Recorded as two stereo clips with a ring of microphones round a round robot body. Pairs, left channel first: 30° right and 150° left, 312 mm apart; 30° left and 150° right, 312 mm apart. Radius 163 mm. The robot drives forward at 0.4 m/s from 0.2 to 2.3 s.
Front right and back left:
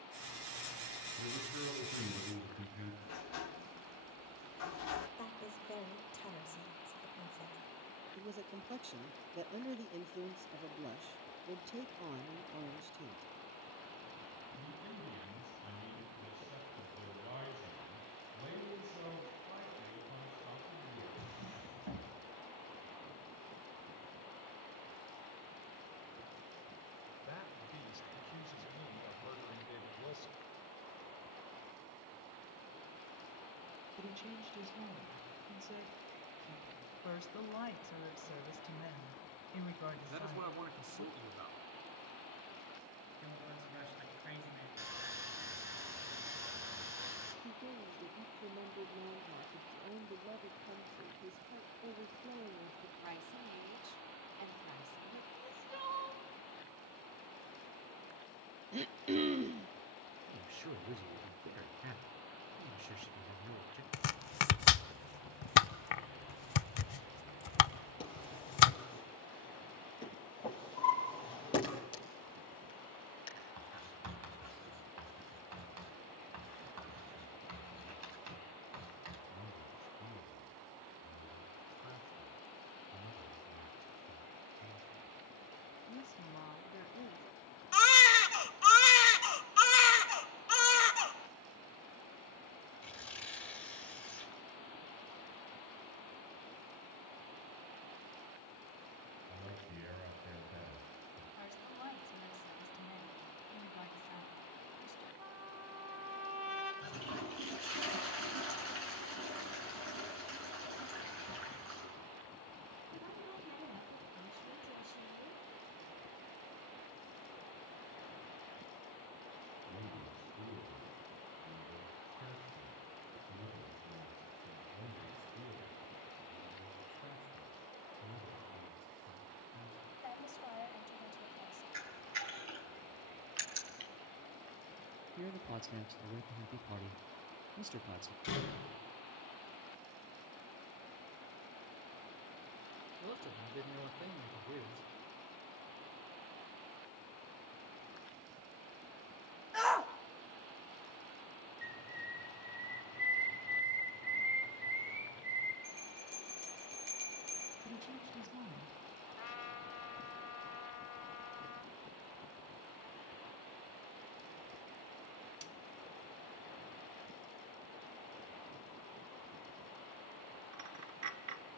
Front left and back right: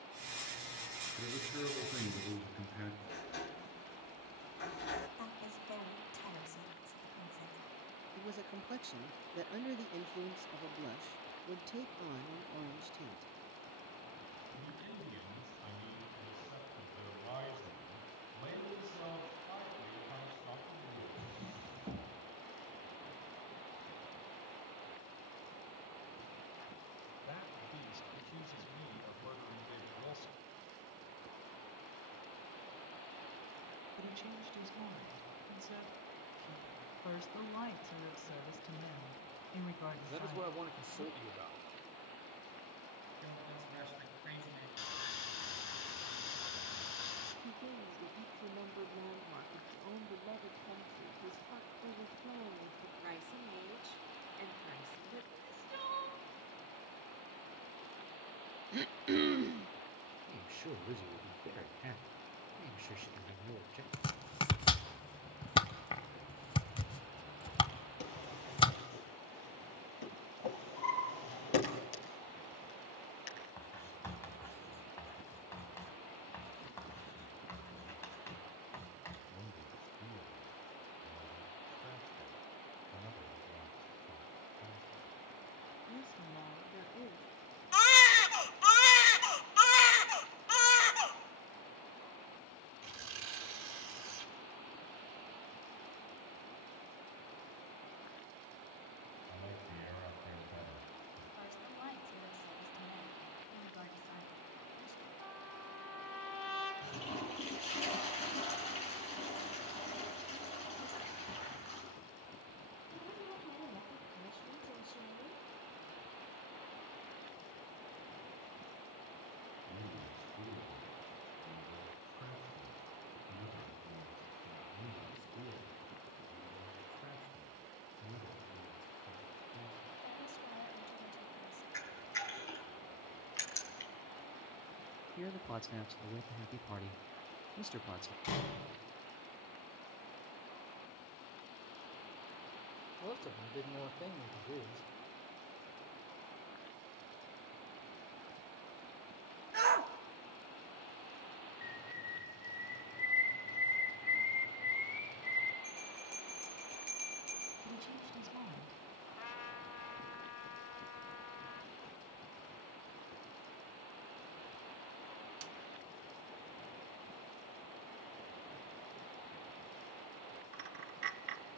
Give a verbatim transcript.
It was a terrible thing to lose a companion. That was very tiresome, said the princess. It was a complexion that, under the influence of a blush, would take on an orange tint. The Indians, I mean the sect of the wise men, laid themselves quietly upon a stalk of wood. That beast accuses me of murdering David Wilson. But he changed his mind and said, first, the lights are of service to men in regard to That is what I want to consult you about. Don't let's rush the crazy man. He gazed at each remembered landmark of his own beloved country, his heart overflowing with the thrice in age and thrice in wit. I am sure Lizzie will be very happy. I am sure she can have no objection. Yes, Mamma, there is. First, the lights are of service to men in regard to sight. Understood? Then the squire entered into a council. Here the Podsnaps await the happy party. Mister Podsnap. Most of them didn't know a thing with the Wiz. But he changed his mind.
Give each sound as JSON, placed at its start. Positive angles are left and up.
{"t": 1.2, "sound": "a man speaking", "azimuth_deg": 120, "distance_m": 9.0}
{"t": 3.0, "sound": "a sliding door", "azimuth_deg": -20, "distance_m": 1.2}
{"t": 5.2, "sound": "a woman speaking", "azimuth_deg": 40, "distance_m": 3.0}
{"t": 8.1, "sound": "a man speaking", "azimuth_deg": -160, "distance_m": 0.7}
{"t": 14.6, "sound": "a man speaking", "azimuth_deg": -155, "distance_m": 5.0}
{"t": 21.2, "sound": "a drawer", "azimuth_deg": 135, "distance_m": 4.5}
{"t": 27.2, "sound": "a man speaking", "azimuth_deg": 10, "distance_m": 2.5}
{"t": 34.0, "sound": "a woman speaking", "azimuth_deg": -145, "distance_m": 2.0}
{"t": 37.0, "sound": "a woman speaking", "azimuth_deg": 0, "distance_m": 1.9}
{"t": 40.1, "sound": "a man speaking", "azimuth_deg": 140, "distance_m": 1.4}
{"t": 43.2, "sound": "a man speaking", "azimuth_deg": -160, "distance_m": 8.5}
{"t": 44.8, "sound": "sawing", "azimuth_deg": 70, "distance_m": 2.0}
{"t": 47.4, "sound": "a woman speaking", "azimuth_deg": -160, "distance_m": 0.9}
{"t": 53.0, "sound": "a woman speaking", "azimuth_deg": 160, "distance_m": 1.9}
{"t": 55.3, "sound": "crying", "azimuth_deg": 155, "distance_m": 1.8}
{"t": 58.7, "sound": "throat clearing", "azimuth_deg": -160, "distance_m": 0.8}
{"t": 60.3, "sound": "a man speaking", "azimuth_deg": 160, "distance_m": 1.8}
{"t": 63.9, "sound": "chopping", "azimuth_deg": -45, "distance_m": 0.6}
{"t": 68.0, "sound": "a drawer", "azimuth_deg": 45, "distance_m": 4.5}
{"t": 73.6, "sound": "writing", "azimuth_deg": 110, "distance_m": 4.0}
{"t": 79.3, "sound": "a man speaking", "azimuth_deg": 115, "distance_m": 3.0}
{"t": 85.9, "sound": "a woman speaking", "azimuth_deg": -25, "distance_m": 1.0}
{"t": 87.7, "sound": "a baby crying", "azimuth_deg": 15, "distance_m": 1.6}
{"t": 92.8, "sound": "tearing paper", "azimuth_deg": -115, "distance_m": 1.7}
{"t": 99.3, "sound": "a man speaking", "azimuth_deg": -155, "distance_m": 5.0}
{"t": 101.4, "sound": "a woman speaking", "azimuth_deg": 0, "distance_m": 4.0}
{"t": 105.2, "sound": "a trumpet", "azimuth_deg": 80, "distance_m": 10.0}
{"t": 106.8, "sound": "a toilet flushing", "azimuth_deg": 100, "distance_m": 8.0}
{"t": 112.9, "sound": "a woman speaking", "azimuth_deg": 105, "distance_m": 8.5}
{"t": 119.7, "sound": "a man speaking", "azimuth_deg": 160, "distance_m": 8.0}
{"t": 124.7, "sound": "a man speaking", "azimuth_deg": 145, "distance_m": 8.0}
{"t": 130.0, "sound": "a woman speaking", "azimuth_deg": -20, "distance_m": 2.5}
{"t": 131.7, "sound": "a camera shutter", "azimuth_deg": 110, "distance_m": 3.5}
{"t": 135.2, "sound": "a man speaking", "azimuth_deg": 115, "distance_m": 1.1}
{"t": 138.2, "sound": "a door slam", "azimuth_deg": 25, "distance_m": 3.5}
{"t": 143.0, "sound": "a man speaking", "azimuth_deg": 105, "distance_m": 1.9}
{"t": 149.5, "sound": "a shout", "azimuth_deg": -125, "distance_m": 1.2}
{"t": 151.6, "sound": "a bird", "azimuth_deg": 95, "distance_m": 5.5}
{"t": 155.6, "sound": "a bell", "azimuth_deg": 125, "distance_m": 8.0}
{"t": 157.6, "sound": "a woman speaking", "azimuth_deg": -145, "distance_m": 4.0}
{"t": 159.1, "sound": "a trumpet", "azimuth_deg": 0, "distance_m": 1.5}
{"t": 165.4, "sound": "a snare drum", "azimuth_deg": -155, "distance_m": 1.4}
{"t": 170.5, "sound": "a dropped coin", "azimuth_deg": -170, "distance_m": 1.7}